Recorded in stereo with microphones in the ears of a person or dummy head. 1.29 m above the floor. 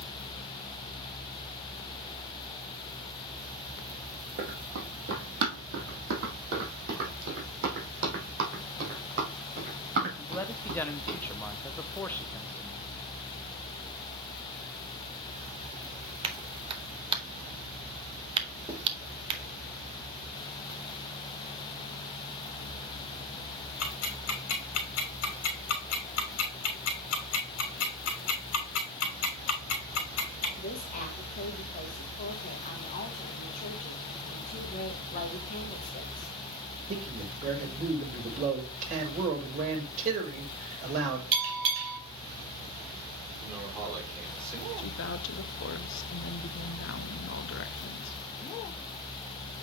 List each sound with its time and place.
4.4 s running footsteps: 50° right (ahead or behind), 1.9 m
10.2 s a man speaking: 10° left (ahead or behind), 0.7 m
16.2 s a clap: 25° right (ahead or behind), 0.8 m
18.7 s writing: 10° right (ahead or behind), 2.5 m
23.8 s ticking: 70° left (ahead or behind), 2.5 m
30.6 s a woman speaking: 35° left (ahead or behind), 1.5 m
36.9 s a man speaking: 35° right (ahead or behind), 4.5 m
41.3 s a bell: 60° right (ahead or behind), 3.5 m
43.4 s a man speaking: 10° right (ahead or behind), 3 m
44.8 s a woman speaking: 60° left (ahead or behind), 0.7 m